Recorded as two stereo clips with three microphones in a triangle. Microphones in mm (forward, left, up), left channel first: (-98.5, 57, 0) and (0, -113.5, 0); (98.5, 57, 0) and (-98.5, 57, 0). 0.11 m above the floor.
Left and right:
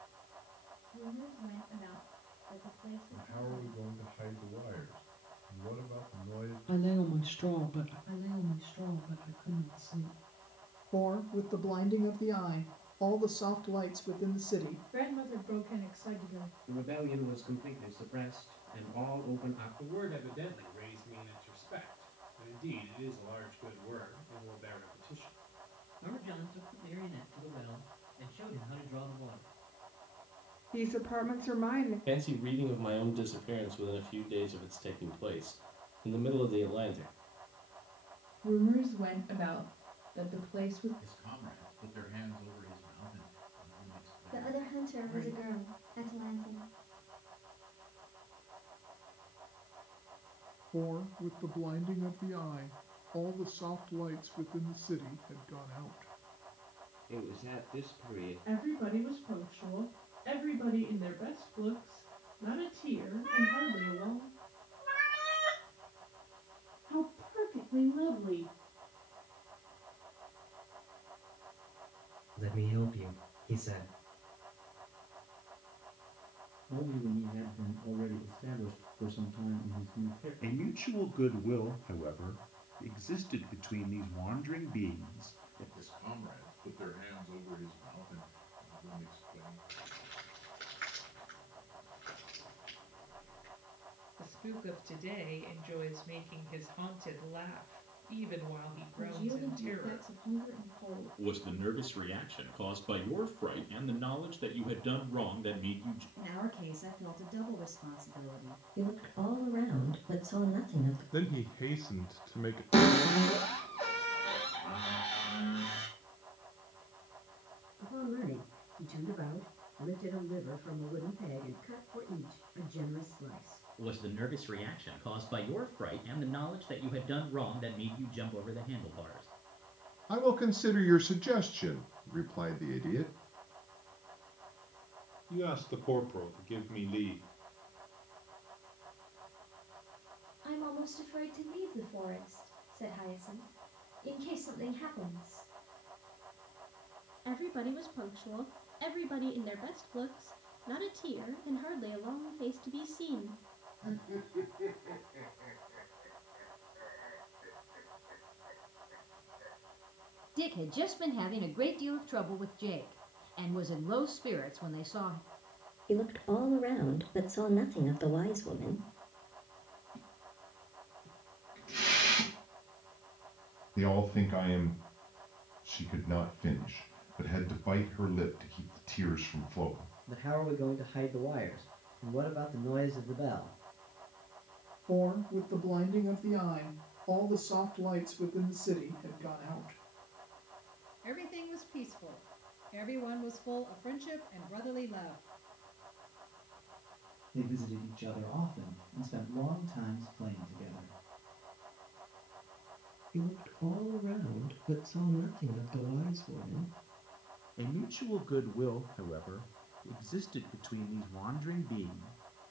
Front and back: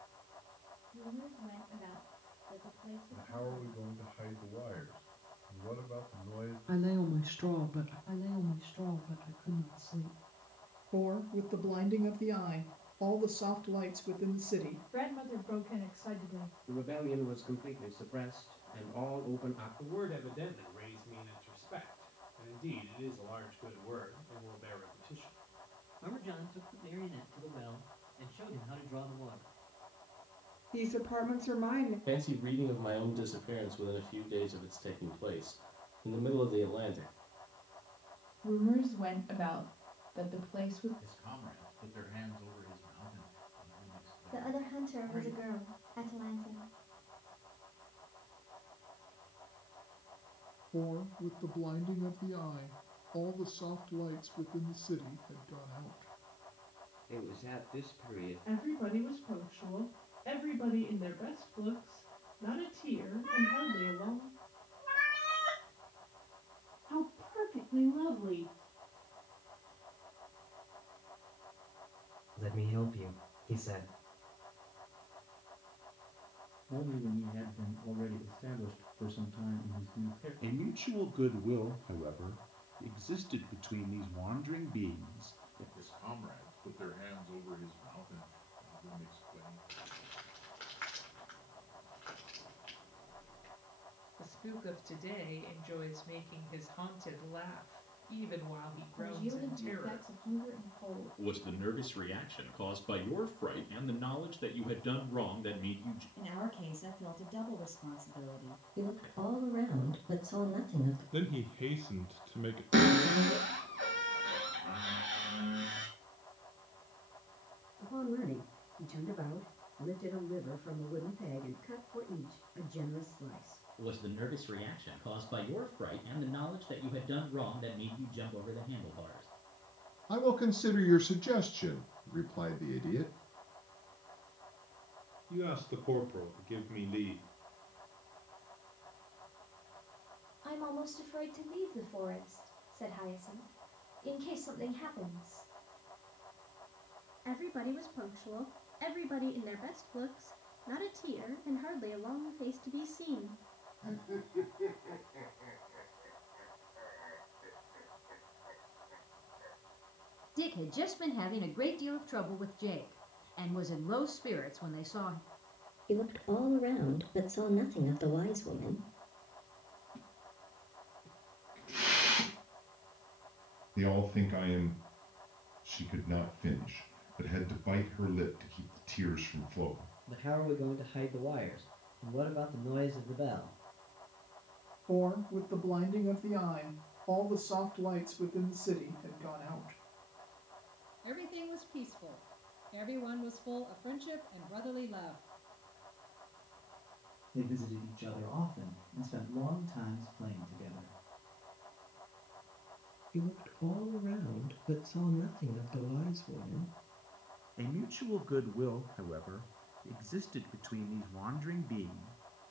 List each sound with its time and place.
0.9 s a woman speaking: 110° right, 6 m
3.1 s a man speaking: 85° right, 8 m
6.7 s a woman speaking: 115° left, 1.5 m
8.1 s a woman speaking: 75° right, 7 m
10.9 s a woman speaking: straight behind, 1.8 m
14.9 s a woman speaking: 80° right, 5.5 m
16.7 s a man speaking: 90° right, 7 m
19.8 s a man speaking: 80° right, 5 m
26.0 s a man speaking: 90° right, 7 m
30.7 s a woman speaking: 45° left, 1.7 m
32.1 s a man speaking: 115° right, 3 m
38.4 s a woman speaking: 90° right, 4 m
41.0 s a man speaking: 100° right, 8.5 m
44.3 s a woman speaking: 95° right, 3.5 m
50.7 s a woman speaking: 10° left, 1.1 m
57.1 s a man speaking: 30° right, 1.9 m
58.5 s a woman speaking: 75° right, 4.5 m
63.2 s a cat meowing: 70° right, 3 m
66.9 s a woman speaking: 90° right, 6 m
72.4 s a man speaking: 85° right, 8 m
76.7 s a man speaking: 85° right, 3 m
80.4 s a man speaking: 135° left, 1.4 m
85.8 s a man speaking: 100° right, 5.5 m
89.7 s crumpling: 80° right, 6 m
94.2 s a woman speaking: 65° right, 2 m
99.0 s a woman speaking: 80° right, 3.5 m
101.2 s a man speaking: 35° right, 1.8 m
106.2 s a woman speaking: 55° right, 3.5 m
108.8 s a woman speaking: 115° right, 5 m
111.1 s a man speaking: 175° left, 1.3 m
112.7 s a cupboard door: straight behind, 1.9 m
117.8 s a woman speaking: 70° right, 6 m
123.8 s a man speaking: 140° right, 1.6 m
130.1 s a man speaking: 15° left, 1.1 m
135.3 s a man speaking: 165° left, 2 m
140.4 s a woman speaking: 90° right, 5.5 m
147.2 s a woman speaking: 115° right, 1.4 m
153.8 s laughter: 85° right, 4 m
160.4 s a woman speaking: 40° right, 1.2 m
165.9 s a woman speaking: 45° left, 1.8 m
169.9 s a splash: 95° right, 5.5 m
173.8 s a man speaking: 165° right, 3 m
180.1 s a man speaking: 130° right, 2.5 m
184.9 s a woman speaking: 100° right, 5.5 m
191.0 s a woman speaking: 135° left, 1.4 m
197.3 s a man speaking: 105° right, 4 m
203.1 s a woman speaking: 30° right, 2.5 m
207.6 s a man speaking: 125° left, 1.1 m